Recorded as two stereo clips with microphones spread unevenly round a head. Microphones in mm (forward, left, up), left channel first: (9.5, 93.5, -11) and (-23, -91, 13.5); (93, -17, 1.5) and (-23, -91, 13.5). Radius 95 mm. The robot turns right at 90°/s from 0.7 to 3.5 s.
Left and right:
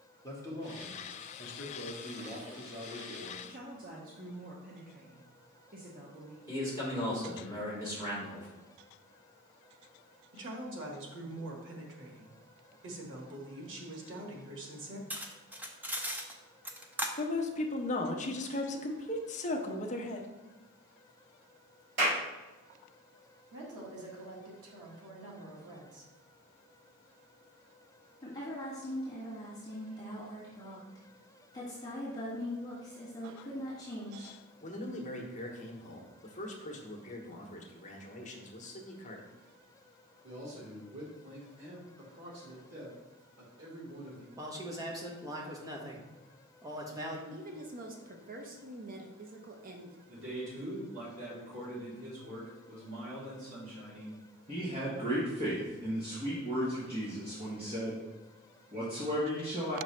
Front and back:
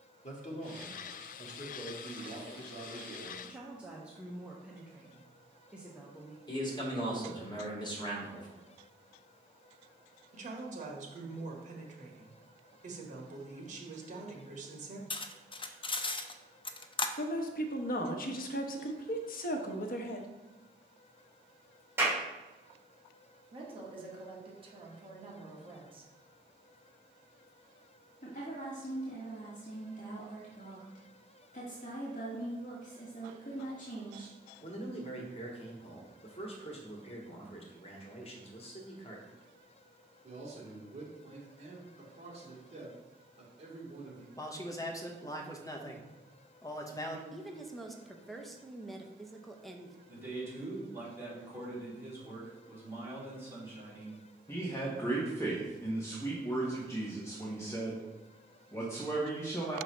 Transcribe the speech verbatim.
Left alone, Esther quietly walked beside the door. Child's eyes grew more penetrating. Isabel believed. He is coming also to marry Miss Randolph. The child's eyes grew more penetrating. Isabel believed she was doubting her sincerity. For most people know, she describes a complete circle with her head. Rental is a collective term for a number of rents. From everlasting to everlasting, thou art God. That sky above me looks as though it could not change. When the newly married pair came home, the first person who appeared to offer his congratulations was Sidney Carton. We also knew the width, length, and approximate depth of every one of these. While she was absent, life was nothing. All its value. Even his most perversely metaphysical end. The day, too, like that recorded in his work, was mild and sunshiny. He had great faith in the sweet words of Jesus when he said, "Whatsoever ye shall ask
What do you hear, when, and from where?
0.2 s a man speaking: 10° left, 1.6 m; by 3.3 s 115° right, 1.6 m
3.4 s a woman speaking: 70° right, 1.0 m; by 6.4 s 65° right, 1.0 m
6.5 s a man speaking: 25° right, 3 m
10.3 s a woman speaking: 120° right, 1.5 m
15.1 s cutlery clinking: 20° right, 0.5 m
17.2 s a woman speaking: 30° left, 0.8 m
22.0 s a clap: 75° right, 2.5 m
23.5 s a woman speaking: 95° right, 1.6 m
28.2 s a woman speaking: 10° left, 1.7 m
34.6 s a man speaking: 55° left, 1.1 m
40.2 s a man speaking: 100° right, 2.5 m
44.4 s a man speaking: 25° right, 1.2 m
47.3 s a woman speaking: 55° right, 0.7 m
50.1 s a man speaking: 75° right, 3 m
54.5 s a man speaking: 35° right, 1.4 m